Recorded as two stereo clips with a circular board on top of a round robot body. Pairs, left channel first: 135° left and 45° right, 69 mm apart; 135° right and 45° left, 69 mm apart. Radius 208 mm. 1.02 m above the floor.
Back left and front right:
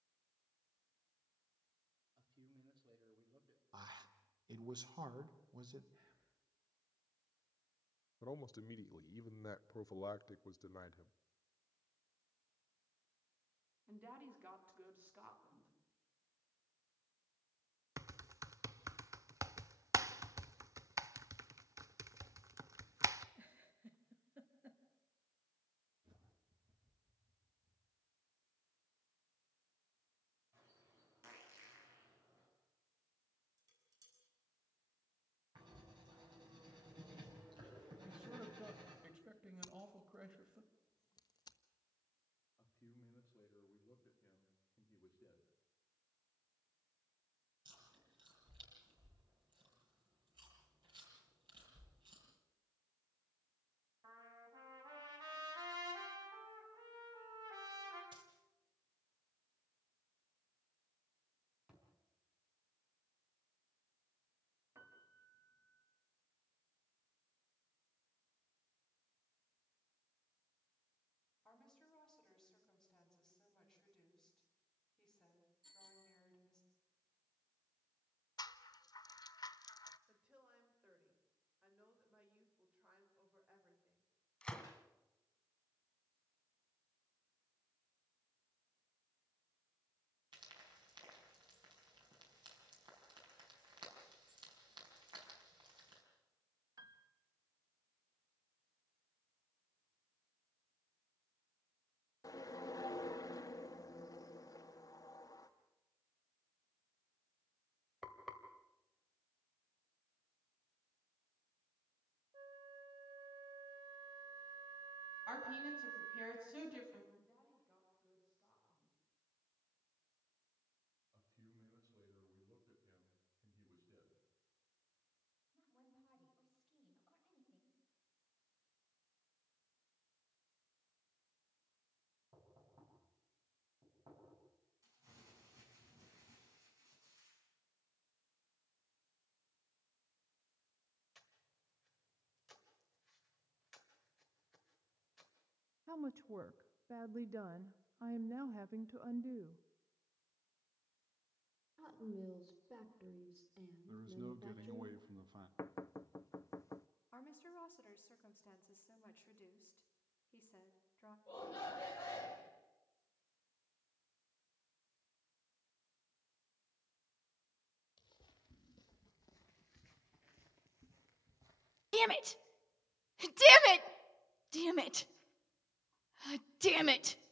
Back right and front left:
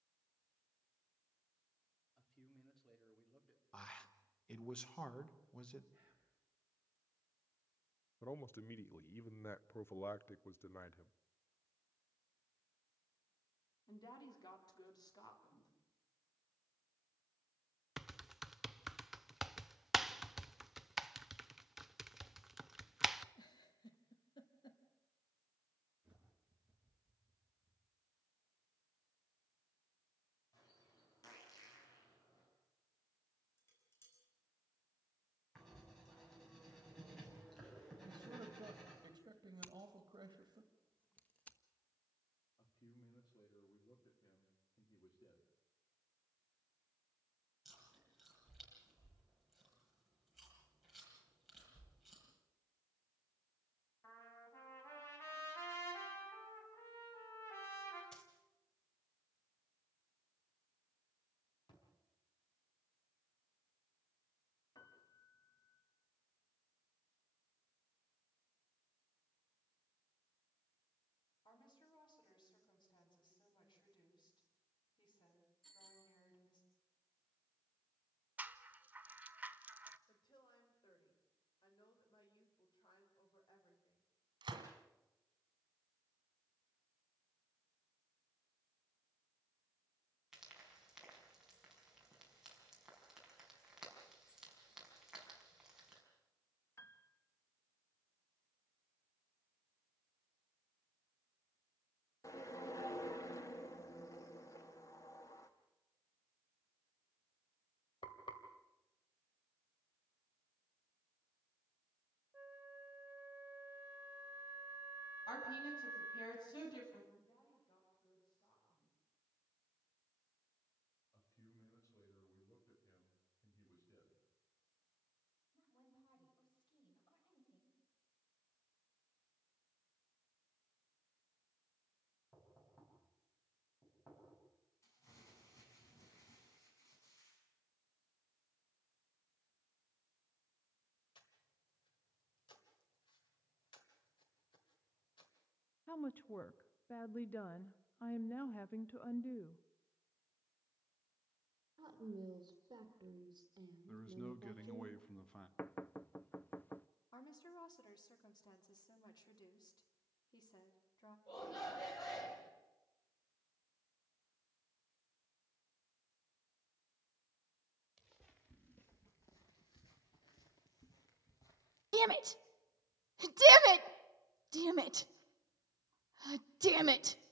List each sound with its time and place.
2.2 s a man speaking: 50° right, 3.5 m
3.7 s a man speaking: 60° right, 1.8 m
5.9 s whispering: 25° right, 5.5 m
8.2 s a man speaking: 170° left, 0.6 m
13.9 s a woman speaking: 110° right, 4 m
18.0 s typing on a keyboard: 40° right, 0.9 m
23.4 s a giggle: 115° right, 1.5 m
26.0 s a bird: 30° right, 7 m
30.5 s a bird: 100° right, 8.5 m
33.6 s dishes clattering: 80° right, 6.5 m
35.5 s writing: 50° right, 7.5 m
38.0 s a man speaking: 15° left, 2.5 m
39.6 s scissors: 155° left, 1.2 m
42.6 s a man speaking: 160° right, 2.5 m
47.6 s chewing: 45° right, 10 m
54.0 s a trumpet: 80° right, 5 m
58.1 s a dropped coin: 55° right, 1.4 m
61.7 s a thud: 125° right, 6 m
64.8 s a piano: 100° right, 2 m
71.5 s a woman speaking: 140° right, 8 m
75.6 s a bicycle bell: 50° right, 9.5 m
78.4 s a rattle: 115° left, 1.3 m
80.1 s a woman speaking: 120° right, 5 m
84.4 s a gunshot: 55° left, 1.6 m
90.3 s frying: 40° right, 5.5 m
96.8 s a piano: 80° right, 1.2 m
102.2 s a whoosh: straight behind, 0.7 m
108.0 s frying: 135° right, 2.5 m
112.3 s a flute: 25° right, 1.8 m
115.3 s a woman speaking: 120° right, 9.5 m
117.1 s a woman speaking: 120° right, 7 m
121.1 s a man speaking: 85° right, 7 m
125.5 s a woman speaking: 130° right, 8.5 m
132.3 s knocking: 65° right, 7 m
134.8 s crumpling: 90° right, 8.5 m
141.2 s breathing: 135° right, 1.5 m
145.9 s a woman speaking: 80° right, 0.7 m
151.8 s a woman speaking: 25° left, 1.8 m
153.9 s a man speaking: 60° right, 1.6 m
155.6 s knocking: 165° left, 0.5 m
157.1 s a woman speaking: 160° right, 2.5 m
161.3 s a shout: 170° right, 5 m
168.0 s footsteps: 140° left, 1.9 m; by 171.8 s 85° right, 2.5 m
171.9 s a shout: 50° left, 0.8 m